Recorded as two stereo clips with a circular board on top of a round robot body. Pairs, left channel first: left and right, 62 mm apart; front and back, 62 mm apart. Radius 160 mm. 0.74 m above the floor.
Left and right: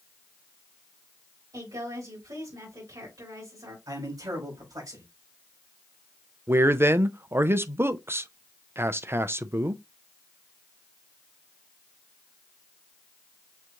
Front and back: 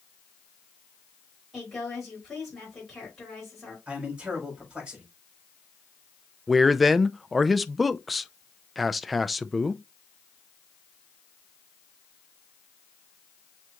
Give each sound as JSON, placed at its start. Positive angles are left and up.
{"t": 1.5, "sound": "a woman speaking", "azimuth_deg": -85, "distance_m": 3.0}
{"t": 3.9, "sound": "a man speaking", "azimuth_deg": -105, "distance_m": 3.0}
{"t": 6.5, "sound": "a man speaking", "azimuth_deg": -90, "distance_m": 0.5}